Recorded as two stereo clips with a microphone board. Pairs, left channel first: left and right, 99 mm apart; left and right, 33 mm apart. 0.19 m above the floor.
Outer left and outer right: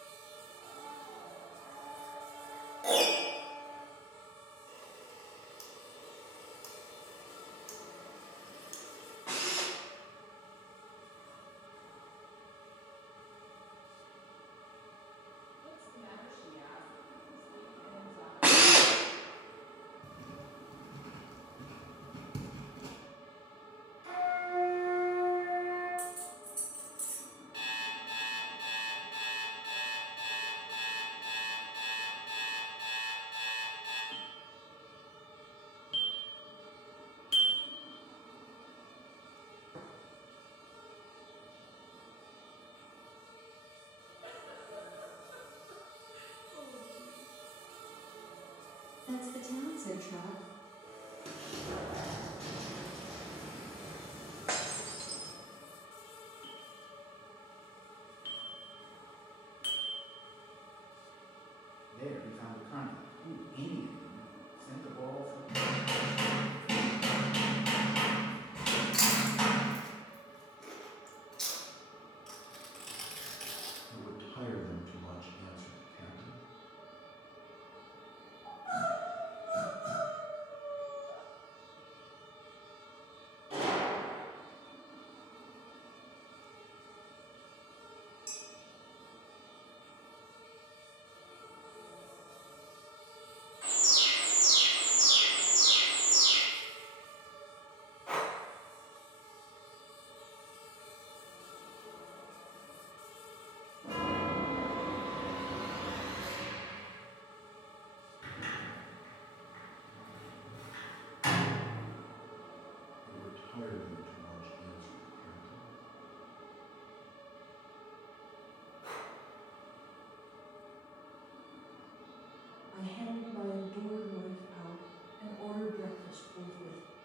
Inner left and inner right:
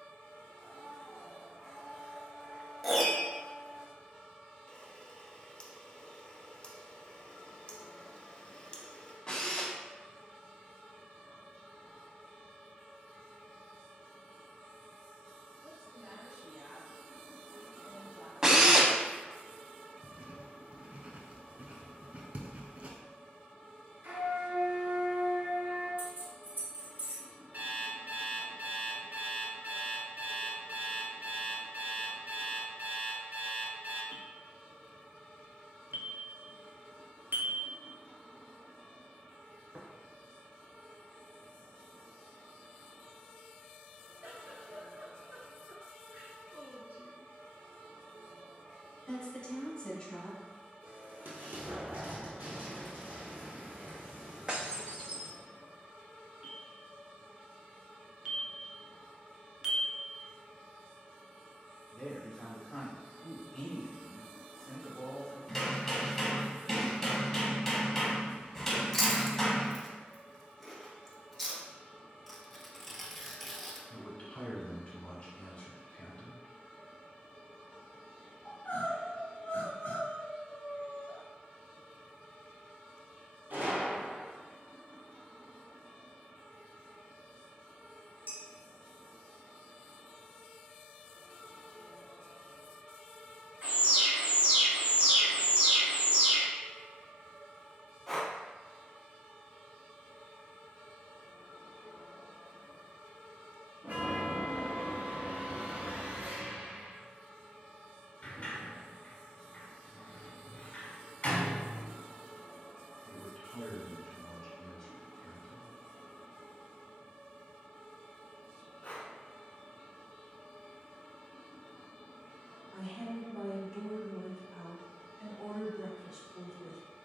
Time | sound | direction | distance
0.6 | a blender | 5° right (ahead or behind) | 1.6 m
2.8 | a piano | centre (ahead or behind) | 0.7 m
4.7 | a camera shutter | 30° left (ahead or behind) | 0.7 m
9.3 | a drill | 25° left (ahead or behind) | 0.9 m
15.6 | a woman speaking | 30° right (ahead or behind) | 1.2 m
18.4 | a drill | 15° right (ahead or behind) | 0.5 m
20.0 | writing | 50° right (ahead or behind) | 0.7 m
24.0 | a flute | 65° right (ahead or behind) | 0.9 m
26.0 | keys jangling | 55° right (ahead or behind) | 1.6 m
27.5 | an alarm clock | 60° right (ahead or behind) | 1.1 m
34.1 | a bell | 70° right (ahead or behind) | 0.5 m
39.7 | tapping | 60° right (ahead or behind) | 1.1 m
44.2 | a giggle | 70° right (ahead or behind) | 0.6 m
49.1 | a woman speaking | 30° left (ahead or behind) | 1.1 m
50.8 | an explosion | 75° right (ahead or behind) | 1.1 m
54.5 | breaking glass | 25° right (ahead or behind) | 0.9 m
56.4 | a bell | 20° right (ahead or behind) | 0.6 m
61.9 | a man speaking | 20° left (ahead or behind) | 1.1 m
65.5 | hammering | 10° left (ahead or behind) | 1.0 m
68.9 | chewing | 5° left (ahead or behind) | 1.0 m
72.3 | tearing paper | 5° left (ahead or behind) | 0.6 m
73.9 | a man speaking | 35° left (ahead or behind) | 1.3 m
78.5 | crying | 60° left (ahead or behind) | 1.2 m
83.5 | a gunshot | 80° right | 1.7 m
88.3 | dishes clattering | 65° right (ahead or behind) | 1.9 m
93.6 | an alarm | 40° right (ahead or behind) | 1.7 m
98.1 | breathing | 10° left (ahead or behind) | 0.6 m
103.8 | a chime | 50° right (ahead or behind) | 1.8 m
108.2 | a sliding door | 40° left (ahead or behind) | 1.1 m
113.0 | a man speaking | 20° left (ahead or behind) | 1.5 m
118.8 | breathing | 50° left (ahead or behind) | 0.8 m
122.7 | a woman speaking | 10° right (ahead or behind) | 1.1 m